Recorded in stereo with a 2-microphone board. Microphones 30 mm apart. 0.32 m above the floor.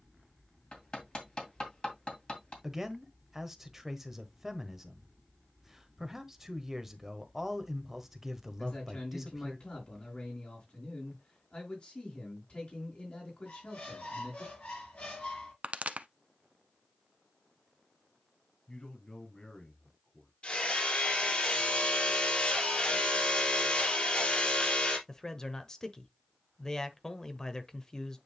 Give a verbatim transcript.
Again, as to traces of feminism. Perhaps two years ago, all impulse to give the love bite disappeared. As I turned into my club on a rainy afternoon, I would see him taking inadequate shelter in the... You don't know Marion, of course. The threads are not sticky. They act only by their confused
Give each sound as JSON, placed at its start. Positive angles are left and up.
{"t": 0.7, "sound": "hammering", "side_deg": 35, "distance_m": 2.0}
{"t": 2.6, "sound": "a man speaking", "side_deg": -10, "distance_m": 1.1}
{"t": 8.6, "sound": "a man speaking", "side_deg": 55, "distance_m": 4.5}
{"t": 13.4, "sound": "a squeak", "side_deg": 70, "distance_m": 5.5}
{"t": 15.6, "sound": "a pop", "side_deg": -65, "distance_m": 0.6}
{"t": 18.7, "sound": "a man speaking", "side_deg": 35, "distance_m": 3.5}
{"t": 20.4, "sound": "hammering", "side_deg": 50, "distance_m": 3.5}
{"t": 25.1, "sound": "a man speaking", "side_deg": 20, "distance_m": 0.9}